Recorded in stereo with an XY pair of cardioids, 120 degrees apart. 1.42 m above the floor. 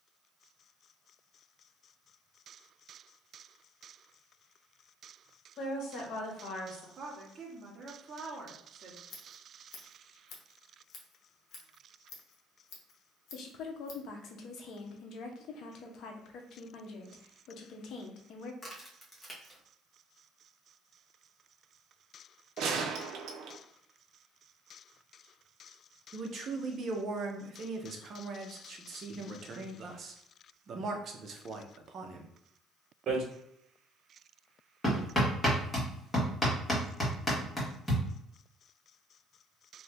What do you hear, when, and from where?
5.6 s a woman speaking: 60° left, 1.3 m
7.0 s a woman speaking: 30° right, 1.1 m
9.1 s scissors: 65° left, 1.0 m
13.3 s a woman speaking: 65° left, 0.8 m
18.6 s a crack: 15° left, 1.2 m
22.6 s a gunshot: 65° right, 0.5 m
26.1 s a man speaking: 45° right, 0.7 m
33.1 s hammering: 50° right, 1.3 m
34.8 s hammering: 15° left, 1.5 m